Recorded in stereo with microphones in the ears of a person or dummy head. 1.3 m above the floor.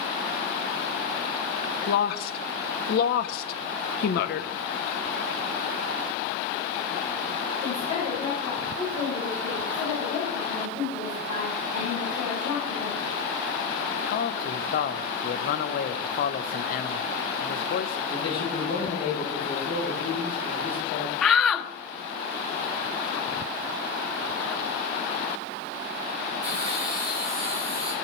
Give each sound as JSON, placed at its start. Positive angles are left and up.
{"t": 1.9, "sound": "a woman speaking", "side_deg": 70, "distance_m": 0.8}
{"t": 7.6, "sound": "a woman speaking", "side_deg": 25, "distance_m": 5.0}
{"t": 14.0, "sound": "a man speaking", "side_deg": 45, "distance_m": 0.8}
{"t": 18.1, "sound": "a man speaking", "side_deg": 30, "distance_m": 3.5}
{"t": 21.2, "sound": "a shout", "side_deg": 15, "distance_m": 0.9}
{"t": 26.4, "sound": "sawing", "side_deg": -35, "distance_m": 2.5}